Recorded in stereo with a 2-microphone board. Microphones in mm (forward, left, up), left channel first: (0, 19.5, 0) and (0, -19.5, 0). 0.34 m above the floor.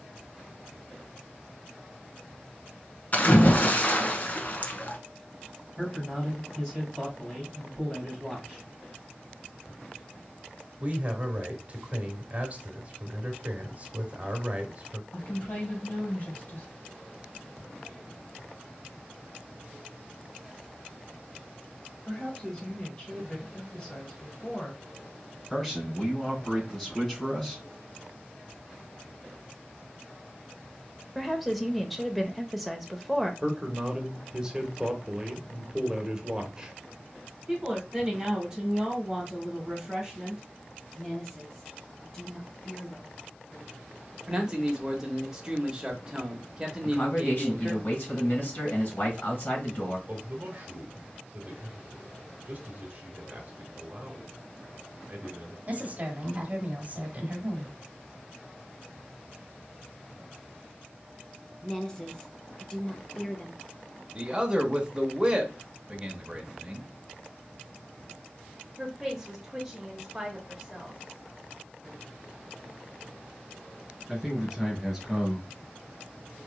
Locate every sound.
3.1 s a splash: 45° left (ahead or behind), 1.0 m
5.8 s a man speaking: 20° left (ahead or behind), 3.5 m
10.8 s a man speaking: 35° right (ahead or behind), 1.3 m
15.1 s a woman speaking: 50° left (ahead or behind), 2.5 m
22.1 s a woman speaking: 20° left (ahead or behind), 1.7 m
25.5 s a man speaking: 10° left (ahead or behind), 3 m
31.1 s a woman speaking: centre (ahead or behind), 0.9 m
33.4 s a man speaking: 20° right (ahead or behind), 1.0 m
37.5 s a woman speaking: 5° right (ahead or behind), 2.5 m
40.9 s a woman speaking: 15° left (ahead or behind), 2.5 m
44.3 s a man speaking: 15° right (ahead or behind), 0.9 m
46.8 s a man speaking: 50° left (ahead or behind), 2.5 m
50.1 s a man speaking: 35° right (ahead or behind), 1.2 m
55.7 s a woman speaking: 40° right (ahead or behind), 1.4 m
61.6 s a woman speaking: 15° left (ahead or behind), 0.9 m
64.2 s a man speaking: 25° right (ahead or behind), 0.9 m
68.8 s a woman speaking: 5° right (ahead or behind), 1.4 m
74.1 s a man speaking: 5° right (ahead or behind), 3 m